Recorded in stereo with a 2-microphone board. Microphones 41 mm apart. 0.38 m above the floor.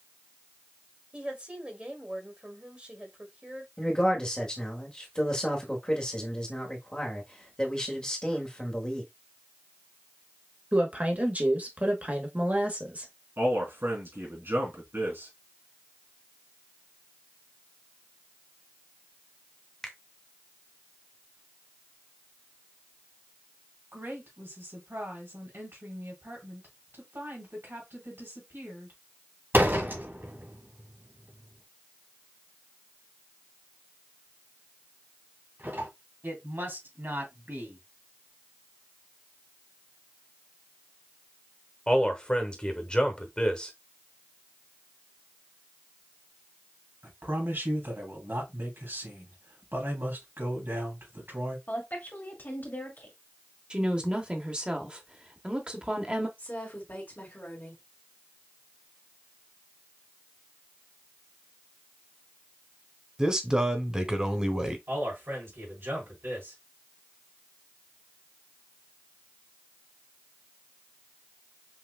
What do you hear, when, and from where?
1.1 s a woman speaking: 30° right (ahead or behind), 1.7 m
3.8 s a man speaking: 20° left (ahead or behind), 1.1 m
10.7 s a woman speaking: 40° right (ahead or behind), 1.0 m
13.4 s a man speaking: 65° right (ahead or behind), 3 m
19.8 s a finger snap: 10° left (ahead or behind), 1.1 m
23.9 s a woman speaking: 65° right (ahead or behind), 3 m
29.5 s a door slam: 60° right (ahead or behind), 2.0 m
36.2 s a woman speaking: 65° right (ahead or behind), 2.5 m
41.9 s a man speaking: 20° left (ahead or behind), 1.0 m
47.0 s a man speaking: 60° right (ahead or behind), 3 m
51.7 s a woman speaking: 50° left (ahead or behind), 1.9 m
53.7 s a woman speaking: 25° right (ahead or behind), 0.9 m
56.4 s a woman speaking: 35° left (ahead or behind), 1.9 m
63.2 s a man speaking: 20° right (ahead or behind), 1.1 m
64.9 s a man speaking: 65° right (ahead or behind), 3.5 m